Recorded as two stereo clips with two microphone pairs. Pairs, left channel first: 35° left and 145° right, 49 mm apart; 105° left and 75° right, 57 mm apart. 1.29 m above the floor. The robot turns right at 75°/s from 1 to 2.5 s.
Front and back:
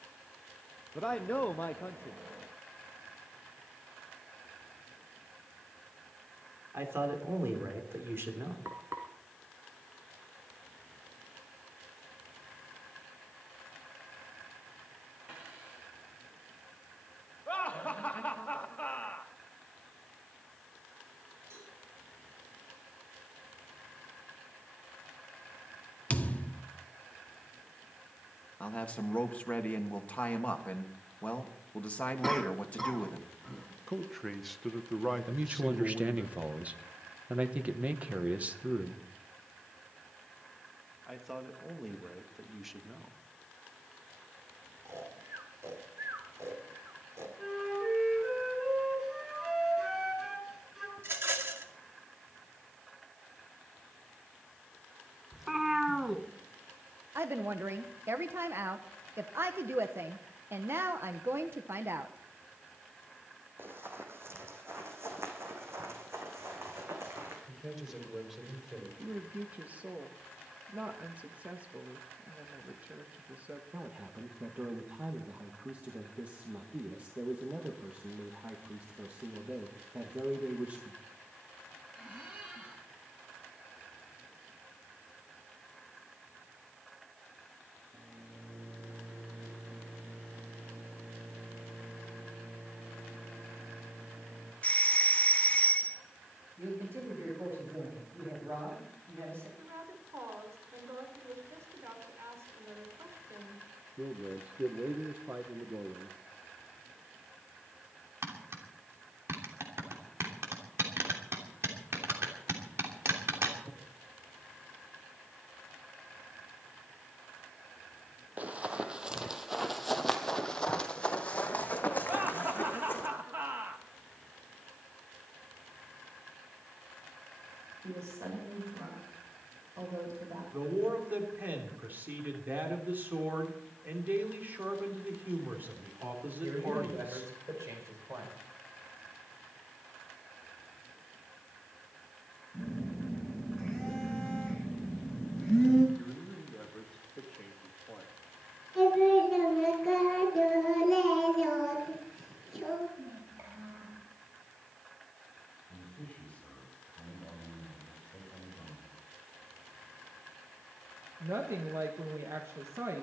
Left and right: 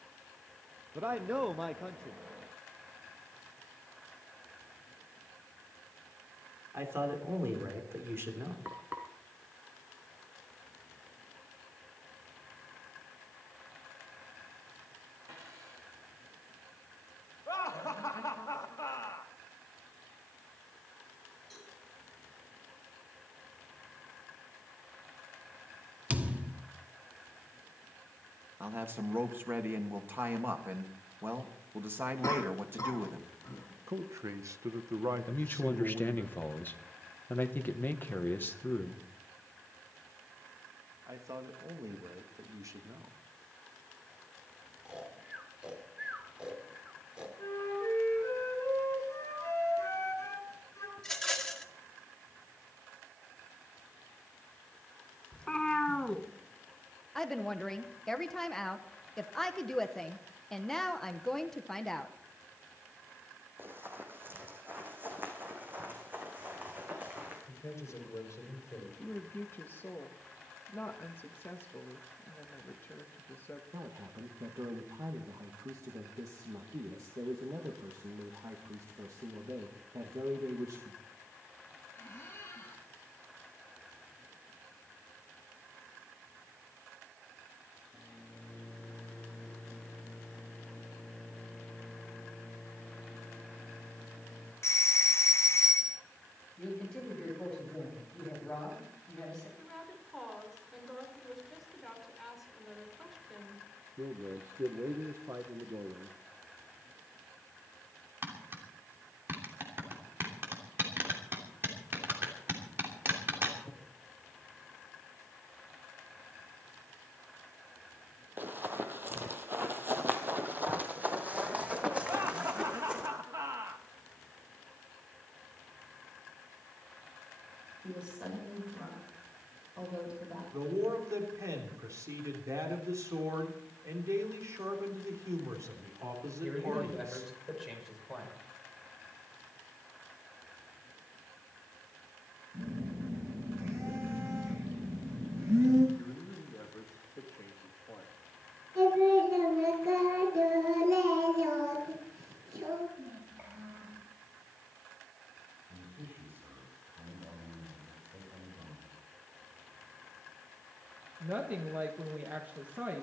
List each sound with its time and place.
0.9 s a man speaking: 40° right, 0.5 m; by 2.2 s 50° left, 0.5 m
6.7 s a man speaking: 115° right, 3 m
8.7 s frying: 135° right, 2.5 m
15.3 s a dropped coin: 80° right, 7.5 m
17.5 s laughter: 90° left, 1.9 m
21.5 s a cowbell: 170° right, 9 m
26.1 s a thud: 20° right, 1.1 m
28.6 s a man speaking: 25° right, 1.9 m
32.2 s a cough: 125° left, 4 m
33.9 s a man speaking: 55° right, 1.1 m
35.3 s a man speaking: 155° left, 1.3 m
41.1 s a man speaking: 65° right, 1.6 m
44.9 s snoring: 145° right, 3 m
47.4 s a flute: 130° left, 6.5 m
51.0 s a rattle: 175° right, 2 m
55.3 s a cat meowing: 145° left, 1.2 m
57.1 s a woman speaking: 175° right, 1.0 m
63.6 s running footsteps: 120° right, 3 m; by 67.4 s 135° right, 5 m
67.5 s a man speaking: 135° left, 4.5 m
69.0 s a woman speaking: 155° left, 1.2 m
73.7 s a man speaking: 90° right, 1.8 m
81.9 s a squeak: 150° left, 4 m
87.9 s a microwave: 170° left, 2.5 m
94.6 s a doorbell: 85° left, 0.7 m
96.6 s a man speaking: straight behind, 9.5 m
99.6 s a woman speaking: 160° right, 4 m
104.0 s a man speaking: 100° right, 1.2 m
108.2 s tapping: 125° right, 3 m
113.6 s a whoosh: 170° left, 3 m
118.4 s running footsteps: 110° right, 1.8 m; by 123.1 s 10° right, 3 m
122.1 s laughter: 105° right, 2 m
127.8 s a woman speaking: 150° right, 7 m
130.5 s a man speaking: 100° right, 3 m
136.4 s a man speaking: 160° right, 6 m
142.5 s a phone buzzing: 55° right, 9 m
145.9 s a man speaking: 130° left, 2.5 m
148.8 s singing: 60° right, 9.5 m
153.0 s a child speaking: 125° right, 4 m
155.7 s a man speaking: 30° right, 7.5 m
161.2 s a woman speaking: 135° right, 1.8 m